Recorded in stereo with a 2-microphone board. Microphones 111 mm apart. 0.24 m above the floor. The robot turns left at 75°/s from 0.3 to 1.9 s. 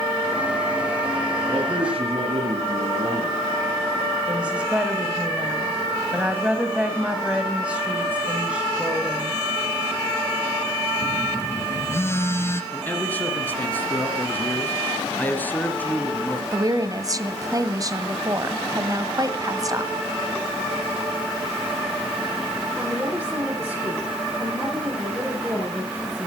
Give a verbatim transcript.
She's not living with me any longer. Then this is better with me now. But I'd rather beg my bread in the streets than you should go away. In every circumstance throughout those years, I have served you with the most... The weariness she had plainly shown before had now quite passed off. On the other side of the street, I'm having a little girl with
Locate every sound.
1.5 s a man speaking: 25° right, 4.5 m; by 3.4 s 60° right, 4.5 m
4.3 s a woman speaking: 10° right (ahead or behind), 1.7 m
11.0 s a phone buzzing: 20° left (ahead or behind), 1.7 m
12.7 s a man speaking: 15° left (ahead or behind), 2.5 m
16.5 s a woman speaking: 35° right (ahead or behind), 1.4 m
22.8 s a woman speaking: 15° right (ahead or behind), 9.5 m